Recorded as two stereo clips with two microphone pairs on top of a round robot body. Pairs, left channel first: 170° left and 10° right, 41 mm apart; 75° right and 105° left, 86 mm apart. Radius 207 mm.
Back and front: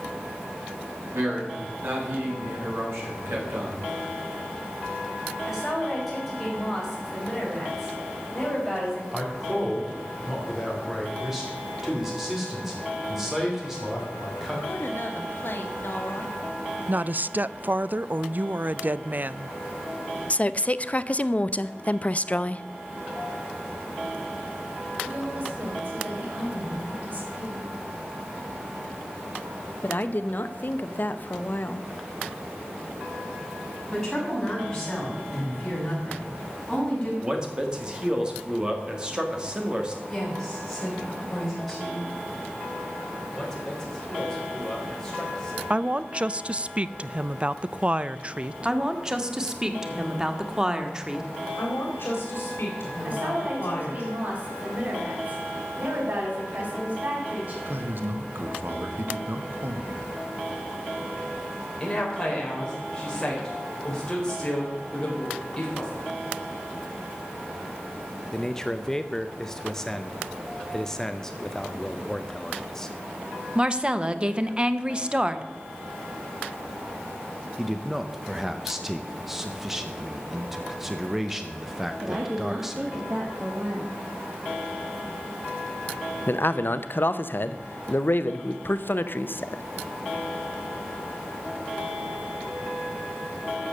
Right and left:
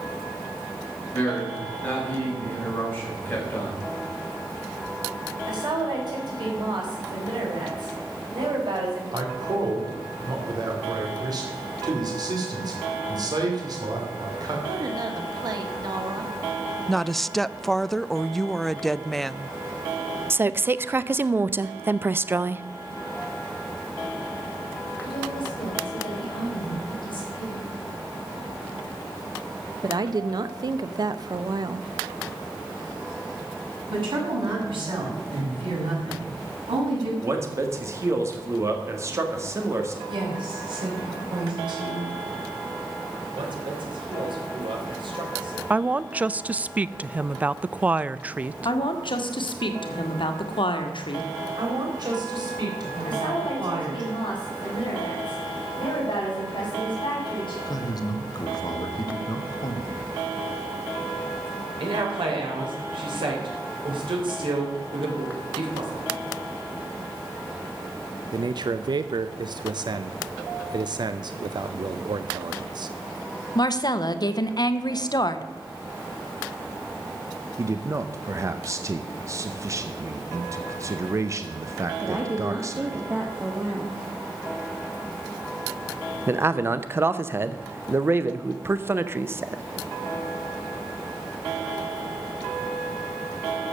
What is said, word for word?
Very, not heeding the interruption, kept on. I saw what I took to be moss and litter rats. They were about as important. I crawled, not without great risk, to his assistance and saved his life by cutting. Another plate, Nora. Not a step farther or you are a dead man. Soak six crackers in water, then press dry. But I did not think of that for a while. But trouble not yourself and fear nothing. Only do. Once Betsy's heels flew up and struck a similar spot. Yes, said poison too. Once Betsy's heels flew up and struck a similar. I want just to speak to him about the choir treat. I want just to speak to him about the choir treat. I want just to speak to him about the choir treat. I saw that moss and litter rats. They were about as impressive as factory chickens. That is not good, Father. He did not point. In our play hours, she sat or stood still with a book, if possible. The nature of vapor is to ascend. It ascends without will or intelligence. Marcella gave an angry start. He did not, perhaps, take sufficiently into consideration the fact but that the dark side. That for a while. Then Avenant cut off his head, and the raven who perched on a tree said,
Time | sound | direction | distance
1.1 | a man speaking | 5° right | 6.5 m
5.5 | a woman speaking | 75° left | 5 m
9.1 | a man speaking | 70° left | 3 m
14.7 | a woman speaking | 145° left | 2 m
16.9 | a woman speaking | 15° left | 0.5 m
20.3 | a woman speaking | 150° left | 0.7 m
25.0 | a woman speaking | 50° right | 6.5 m
29.8 | a woman speaking | 135° left | 0.9 m
33.9 | a woman speaking | 95° left | 7.5 m
37.2 | a man speaking | 55° left | 2 m
40.1 | a woman speaking | 85° left | 6.5 m
43.3 | a man speaking | 90° left | 3.5 m
45.7 | a woman speaking | 40° left | 0.6 m
48.6 | a woman speaking | 85° right | 1.6 m
51.6 | a woman speaking | 140° left | 3.5 m
53.0 | a woman speaking | 45° right | 6.5 m
57.7 | a man speaking | 40° right | 1.6 m
61.8 | a woman speaking | 95° left | 4 m
68.3 | a man speaking | 95° left | 0.7 m
73.5 | a woman speaking | 70° right | 1.2 m
77.6 | a man speaking | 70° left | 1.0 m
82.0 | a woman speaking | 40° left | 1.6 m
86.3 | a man speaking | 165° left | 0.9 m